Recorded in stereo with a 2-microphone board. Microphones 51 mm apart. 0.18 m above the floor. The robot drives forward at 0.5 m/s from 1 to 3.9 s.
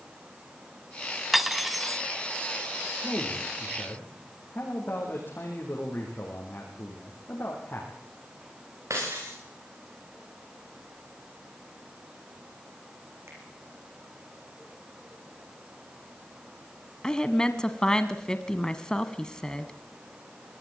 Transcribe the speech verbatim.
Hey, he said, how about a tiny little refill on that for you? About half. I had meant to find the fifty myself, he said.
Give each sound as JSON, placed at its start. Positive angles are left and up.
{"t": 1.3, "sound": "cutlery clinking", "side_deg": -5, "distance_m": 0.5}
{"t": 3.0, "sound": "a man speaking", "side_deg": 40, "distance_m": 6.5}
{"t": 8.9, "sound": "breaking glass", "side_deg": -85, "distance_m": 8.0}
{"t": 13.3, "sound": "a finger snap", "side_deg": -65, "distance_m": 8.5}
{"t": 17.0, "sound": "a woman speaking", "side_deg": 15, "distance_m": 1.3}